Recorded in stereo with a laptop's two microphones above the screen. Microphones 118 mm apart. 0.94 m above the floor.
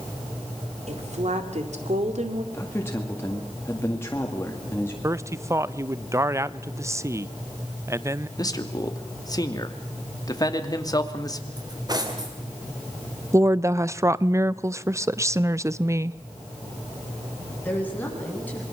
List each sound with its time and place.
0.9 s a woman speaking: 75° right (ahead or behind), 2.5 m
2.5 s a man speaking: 20° left (ahead or behind), 2.0 m
5.0 s a man speaking: 25° right (ahead or behind), 0.6 m
8.4 s a man speaking: 30° left (ahead or behind), 2.5 m
11.6 s cutlery clinking: 35° right (ahead or behind), 2.5 m
13.3 s a woman speaking: 25° right (ahead or behind), 0.5 m
17.6 s a woman speaking: 15° left (ahead or behind), 8.5 m